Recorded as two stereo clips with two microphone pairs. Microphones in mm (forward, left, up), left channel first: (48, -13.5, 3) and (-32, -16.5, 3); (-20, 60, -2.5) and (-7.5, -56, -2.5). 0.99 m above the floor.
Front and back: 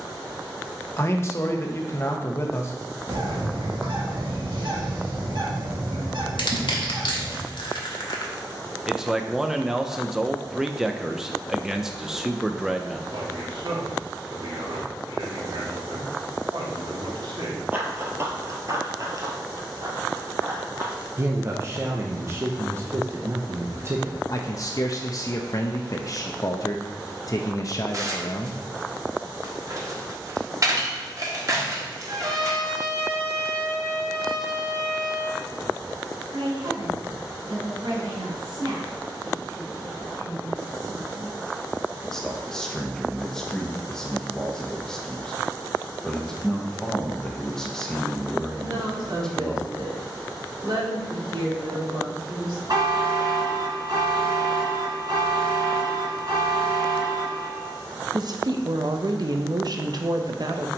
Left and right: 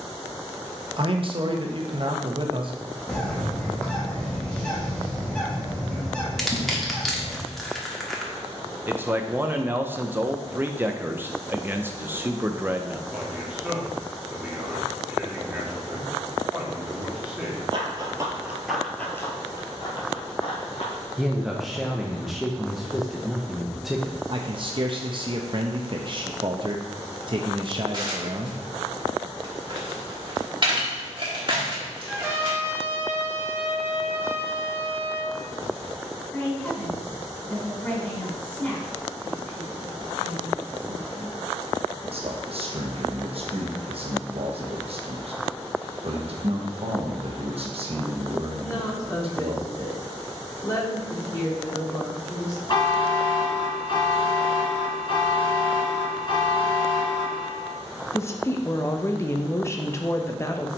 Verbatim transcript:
I am sorry that you cannot be with us. It's like one of Nelson's old three-deckers against a super dreadnought. He ended up shouting and shaking his fist at nothing in particular. I can scarcely see a friendly face, she faltered, taking his shy look around. Pray heaven that the bread cannot snap. It's like the stranger midstream with some plausible excuse. But it did not follow that he would succeed in luring. Not until let me hear the remarks. His feet were already in motion toward the battle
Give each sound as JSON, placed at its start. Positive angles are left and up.
{"t": 1.0, "sound": "a man speaking", "azimuth_deg": -50, "distance_m": 0.9}
{"t": 3.1, "sound": "a bird", "azimuth_deg": 175, "distance_m": 1.8}
{"t": 6.4, "sound": "crushing", "azimuth_deg": 10, "distance_m": 1.3}
{"t": 8.9, "sound": "a man speaking", "azimuth_deg": -100, "distance_m": 0.6}
{"t": 13.1, "sound": "a man speaking", "azimuth_deg": -160, "distance_m": 2.0}
{"t": 17.7, "sound": "running footsteps", "azimuth_deg": -115, "distance_m": 1.6}
{"t": 21.2, "sound": "a man speaking", "azimuth_deg": -170, "distance_m": 0.8}
{"t": 24.3, "sound": "a man speaking", "azimuth_deg": -40, "distance_m": 0.6}
{"t": 27.9, "sound": "dishes clattering", "azimuth_deg": -130, "distance_m": 1.5}
{"t": 32.1, "sound": "a trumpet", "azimuth_deg": -155, "distance_m": 2.0}
{"t": 36.3, "sound": "a woman speaking", "azimuth_deg": 170, "distance_m": 3.5}
{"t": 42.0, "sound": "a man speaking", "azimuth_deg": -80, "distance_m": 1.2}
{"t": 48.6, "sound": "a woman speaking", "azimuth_deg": 160, "distance_m": 2.5}
{"t": 52.7, "sound": "a buzzer", "azimuth_deg": 145, "distance_m": 3.5}
{"t": 58.1, "sound": "a woman speaking", "azimuth_deg": 160, "distance_m": 0.7}